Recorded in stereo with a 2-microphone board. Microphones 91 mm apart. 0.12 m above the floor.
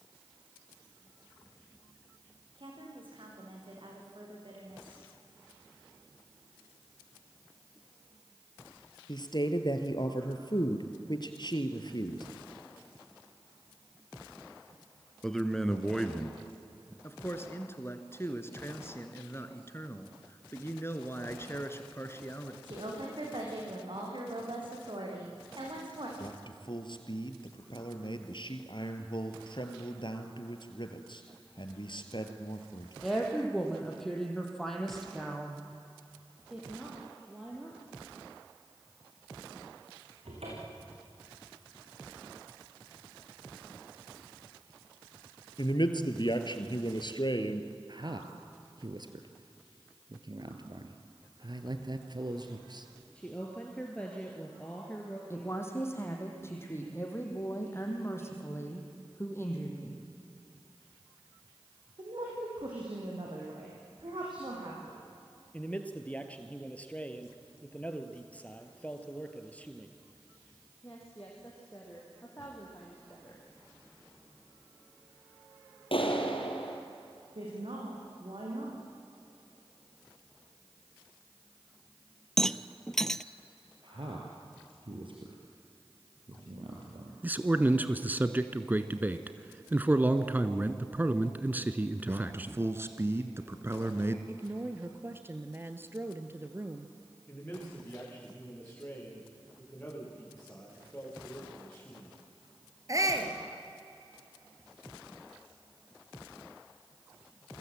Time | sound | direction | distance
2.6 | a woman speaking | 55° right (ahead or behind) | 8.5 m
9.1 | a woman speaking | 50° left (ahead or behind) | 2.5 m
15.2 | a man speaking | 5° left (ahead or behind) | 1.7 m
17.0 | a man speaking | 25° left (ahead or behind) | 1.9 m
22.6 | a woman speaking | 55° right (ahead or behind) | 8.5 m
26.2 | a man speaking | 55° left (ahead or behind) | 2.5 m
33.0 | a woman speaking | 5° left (ahead or behind) | 3.5 m
36.5 | a woman speaking | 10° right (ahead or behind) | 3.5 m
40.2 | a cupboard door | 80° right | 9 m
45.6 | a man speaking | 50° left (ahead or behind) | 2 m
47.9 | a man speaking | 50° right (ahead or behind) | 2.5 m
53.1 | a woman speaking | 15° left (ahead or behind) | 2.5 m
55.3 | a woman speaking | 25° left (ahead or behind) | 4.5 m
62.0 | a woman speaking | 55° right (ahead or behind) | 6 m
65.5 | a man speaking | 15° left (ahead or behind) | 2.5 m
70.8 | a woman speaking | 25° left (ahead or behind) | 4.5 m
75.9 | a clap | 65° left (ahead or behind) | 3 m
77.3 | a woman speaking | 65° right (ahead or behind) | 7 m
82.4 | a rattle | 5° left (ahead or behind) | 0.6 m
83.8 | a man speaking | 60° right (ahead or behind) | 3.5 m
87.2 | a man speaking | 20° right (ahead or behind) | 1.1 m
92.1 | a man speaking | 25° right (ahead or behind) | 1.4 m
94.3 | a woman speaking | 25° right (ahead or behind) | 1.9 m
97.3 | a man speaking | 15° left (ahead or behind) | 9 m
102.9 | a shout | 35° right (ahead or behind) | 3 m